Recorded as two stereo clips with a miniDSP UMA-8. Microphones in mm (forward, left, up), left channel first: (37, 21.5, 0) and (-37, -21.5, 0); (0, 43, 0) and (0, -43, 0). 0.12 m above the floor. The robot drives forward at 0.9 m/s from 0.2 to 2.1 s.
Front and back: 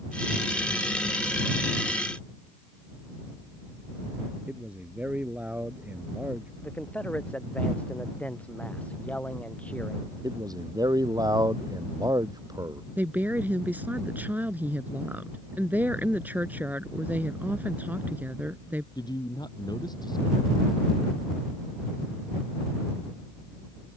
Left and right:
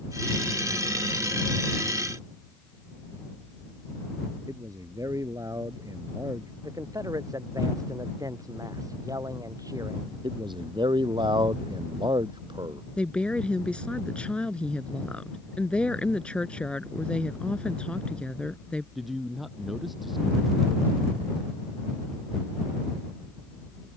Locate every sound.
4.5 s a man speaking: 85° right
6.6 s a man speaking: 45° right
10.2 s a man speaking: 110° right
13.0 s a woman speaking: 155° left
18.9 s a man speaking: straight ahead